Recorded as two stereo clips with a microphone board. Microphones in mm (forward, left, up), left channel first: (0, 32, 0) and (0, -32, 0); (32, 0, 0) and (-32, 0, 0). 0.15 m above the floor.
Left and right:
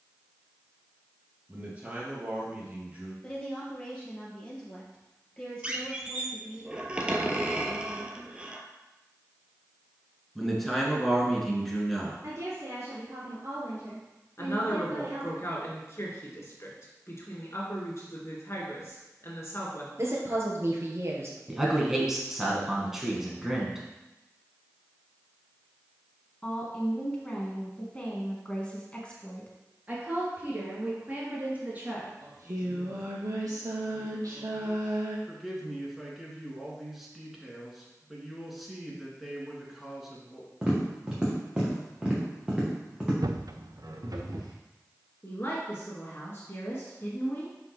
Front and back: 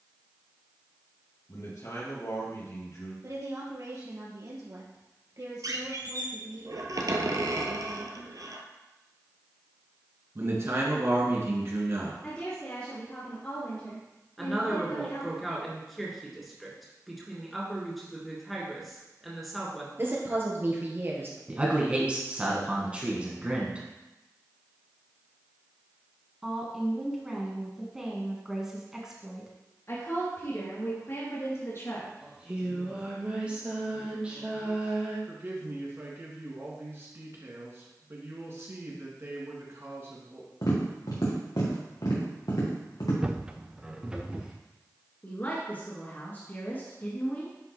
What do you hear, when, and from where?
1.5 s a man speaking: 30° right, 3 m
3.2 s a woman speaking: 160° left, 3 m
5.6 s a squeak: 165° right, 1.0 m
10.3 s a man speaking: 175° left, 2 m
12.2 s a woman speaking: 65° right, 3.5 m
14.4 s a woman speaking: 90° left, 2 m
20.0 s a woman speaking: 130° right, 2.5 m
21.5 s a man speaking: 165° right, 1.6 m
26.4 s a woman speaking: 110° left, 1.7 m
29.9 s a woman speaking: 35° right, 3 m
32.2 s singing: 105° right, 2.5 m
35.3 s a man speaking: 175° right, 2 m
40.6 s tapping: 15° right, 3.5 m
43.2 s footsteps: 105° right, 0.7 m
45.2 s a woman speaking: 50° left, 1.8 m